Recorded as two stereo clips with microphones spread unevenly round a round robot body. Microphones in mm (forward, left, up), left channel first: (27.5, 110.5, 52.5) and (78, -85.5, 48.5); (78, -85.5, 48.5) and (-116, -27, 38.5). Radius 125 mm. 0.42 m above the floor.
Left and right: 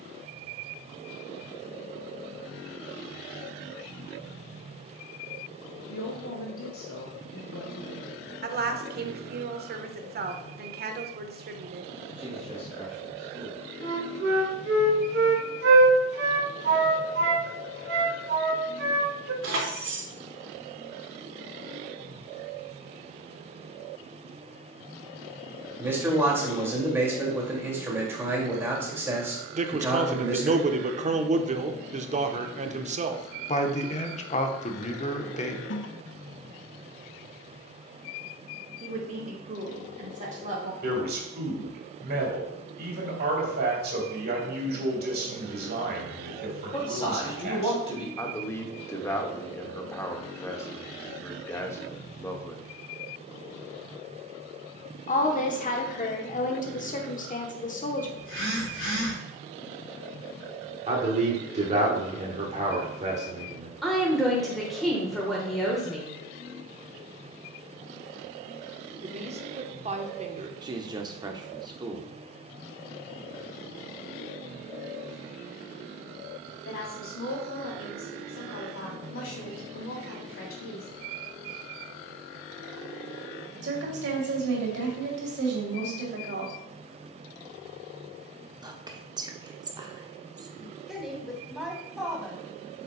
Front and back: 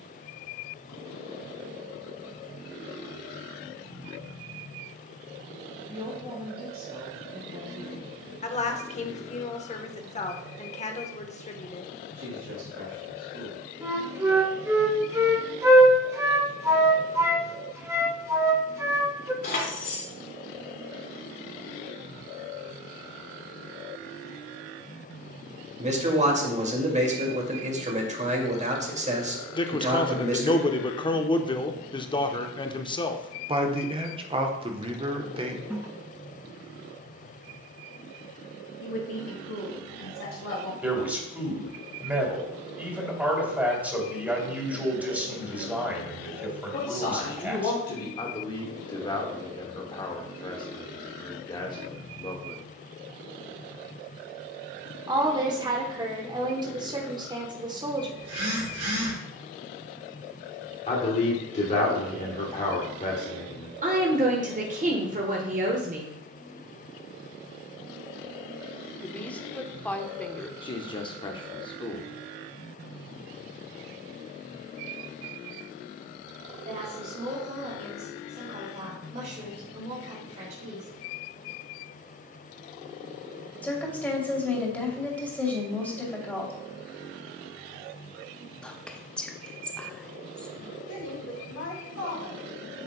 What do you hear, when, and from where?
5.9 s a woman speaking: 100° left, 3.5 m
8.4 s a woman speaking: 65° right, 1.1 m
12.1 s a man speaking: 170° left, 3.5 m
13.8 s a flute: 120° right, 1.4 m
19.4 s keys jangling: 55° right, 3 m
25.8 s a man speaking: 150° right, 1.8 m
29.6 s a man speaking: 70° right, 0.8 m
33.5 s a man speaking: 130° left, 0.9 m
35.7 s a toilet flushing: 80° left, 0.6 m
38.8 s a woman speaking: 25° right, 3.5 m
40.8 s a man speaking: 115° right, 2.5 m
46.7 s a man speaking: 40° left, 2.5 m
48.2 s a man speaking: 35° left, 1.3 m
55.1 s a woman speaking: 110° left, 0.9 m
58.2 s a phone buzzing: 160° left, 3.5 m
60.9 s a man speaking: 50° right, 1.7 m
63.8 s a woman speaking: 165° right, 1.1 m
69.0 s a woman speaking: 100° right, 0.9 m
70.6 s a man speaking: 45° right, 0.9 m
76.7 s a woman speaking: 100° left, 3 m
83.6 s a woman speaking: 100° right, 2.5 m
88.6 s whispering: 100° right, 1.1 m
90.6 s a woman speaking: 15° left, 3 m